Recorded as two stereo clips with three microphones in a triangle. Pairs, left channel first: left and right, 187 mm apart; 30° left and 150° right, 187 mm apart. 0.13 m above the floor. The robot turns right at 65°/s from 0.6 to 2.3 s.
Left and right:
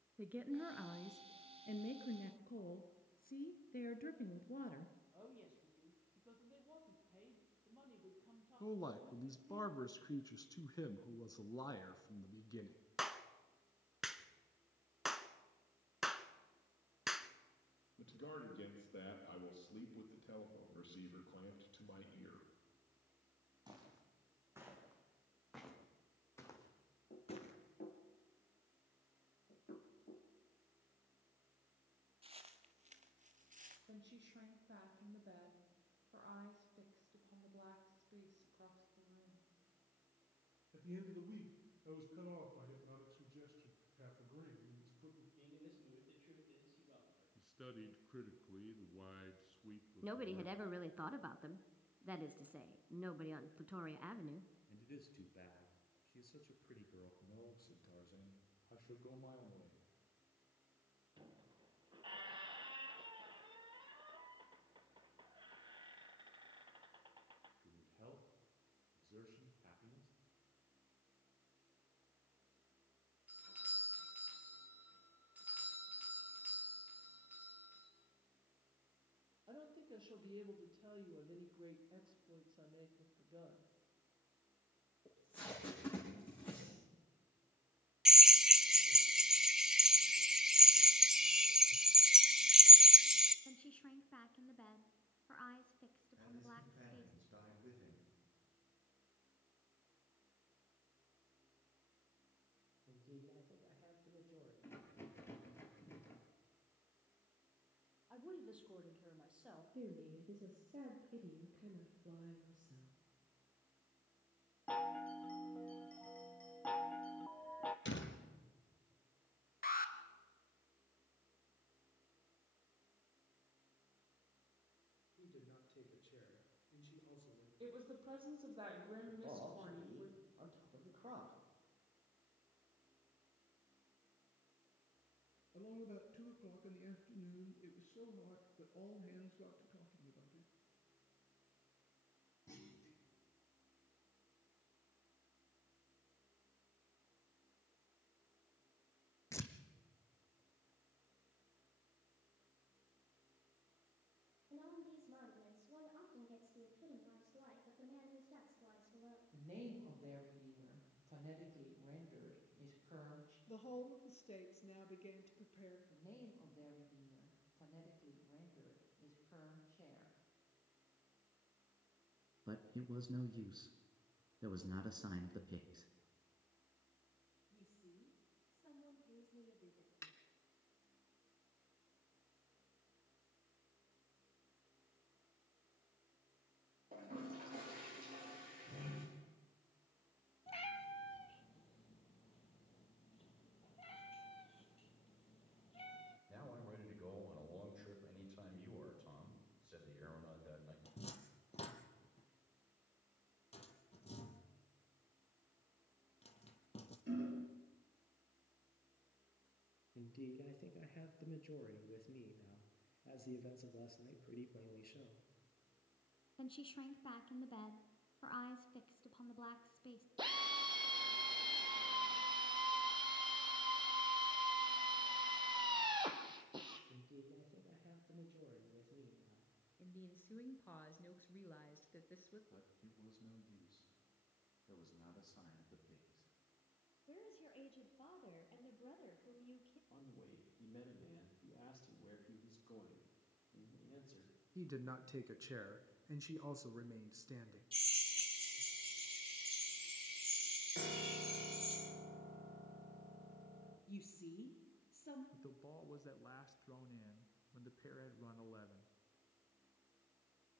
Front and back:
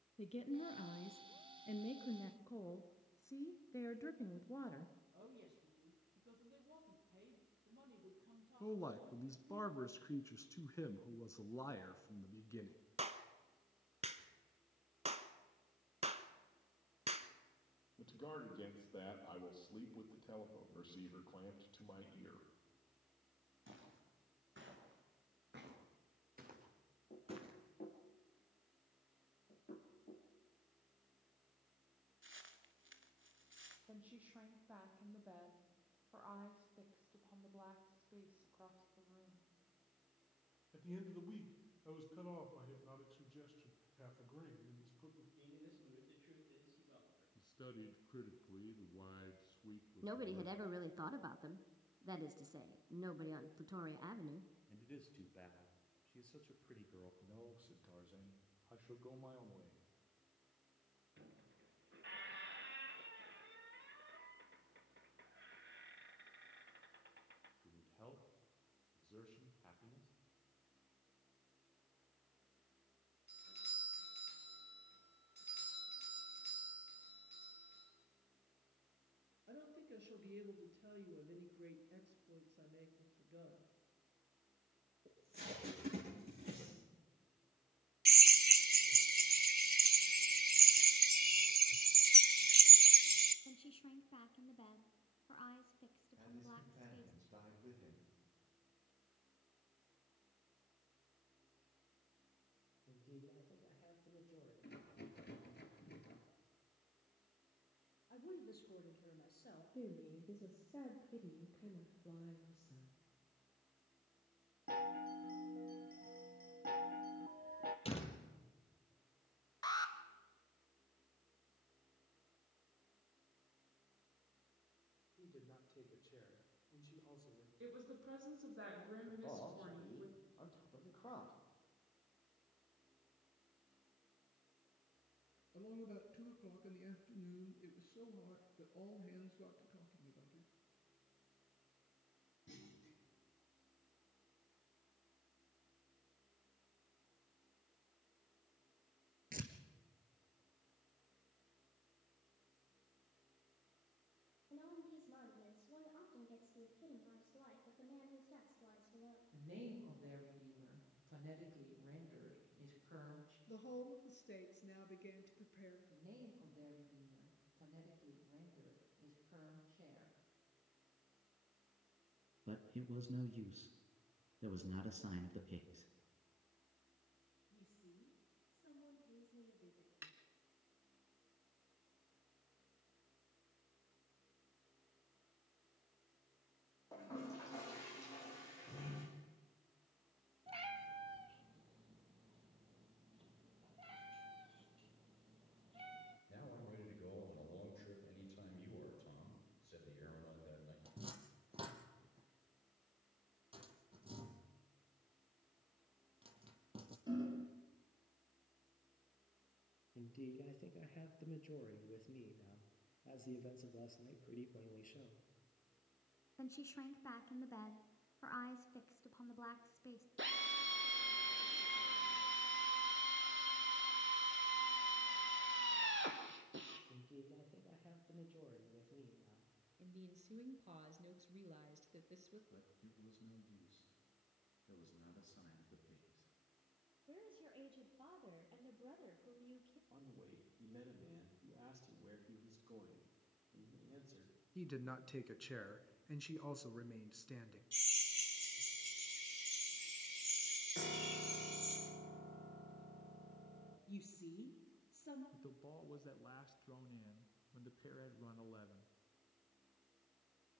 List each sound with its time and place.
0.2 s a woman speaking: 10° right, 1.5 m; by 4.9 s 100° left, 1.5 m
5.1 s a woman speaking: 170° right, 4 m
8.6 s a man speaking: 70° left, 1.1 m
13.0 s a clap: 175° right, 1.0 m
18.0 s a man speaking: 95° left, 3.5 m
23.7 s footsteps: 160° right, 6 m; by 27.6 s 145° left, 3.5 m
27.1 s knocking: 60° left, 2.5 m
32.2 s footsteps: 150° right, 1.6 m; by 33.8 s 140° right, 2 m
33.9 s a woman speaking: 70° right, 4 m
40.7 s a man speaking: 60° right, 4.5 m
45.4 s a man speaking: 140° right, 9.5 m
47.4 s a man speaking: 5° right, 1.2 m
50.0 s a woman speaking: 155° right, 1.0 m
54.7 s a man speaking: 110° left, 3 m
57.2 s a man speaking: 125° left, 4 m
61.2 s a squeak: 155° right, 1.1 m
67.6 s a man speaking: 55° right, 4 m
73.3 s a doorbell: 170° right, 4.5 m
79.5 s a woman speaking: 155° right, 3 m
85.0 s tape being pulled: 170° left, 9.5 m
88.0 s a drill: 175° right, 0.9 m
93.5 s a woman speaking: 15° left, 1.2 m
96.2 s a man speaking: 100° right, 7.5 m
102.9 s a man speaking: 25° right, 7 m
104.6 s a rattle: 15° left, 2.5 m
108.1 s a woman speaking: 5° right, 4 m
109.7 s a woman speaking: 45° right, 3 m
114.7 s a chime: 175° left, 1.2 m
117.8 s a door slam: 85° left, 2.5 m
119.6 s an alarm: 90° left, 1.4 m
125.2 s a man speaking: 100° left, 4 m
127.6 s a woman speaking: 155° right, 5.5 m
129.1 s a man speaking: 40° right, 5 m
135.5 s a man speaking: 50° left, 2 m
142.5 s a clunk: 15° left, 6 m
149.3 s tearing paper: 165° left, 1.5 m
154.5 s a woman speaking: 35° right, 4.5 m
159.3 s a woman speaking: 145° right, 7.5 m
163.5 s a woman speaking: 35° left, 3 m
165.9 s a woman speaking: 165° left, 4.5 m
172.5 s a man speaking: 145° right, 1.5 m
177.5 s a woman speaking: 15° left, 7 m
180.0 s a snare drum: 150° left, 1.3 m
186.9 s a toilet flushing: 45° right, 9.5 m
190.5 s a cat meowing: 150° left, 1.4 m
196.3 s a man speaking: 5° right, 8.5 m
200.8 s a cupboard door: 150° left, 1.5 m
207.1 s hammering: 85° right, 2.5 m
209.9 s a man speaking: 65° left, 3 m
216.4 s a woman speaking: 85° left, 1.3 m
220.2 s a drill: 155° right, 2 m
226.9 s a man speaking: 70° right, 4.5 m
229.8 s a woman speaking: 170° left, 1.8 m
232.5 s a man speaking: 20° left, 6.5 m
237.1 s a woman speaking: 150° left, 3.5 m
239.9 s a man speaking: 150° left, 6 m
244.6 s a man speaking: 60° right, 1.2 m
247.7 s a drill: 150° right, 6 m
250.8 s a piano: 125° right, 2.5 m
253.9 s a woman speaking: 60° left, 3.5 m
255.3 s a man speaking: 45° left, 1.1 m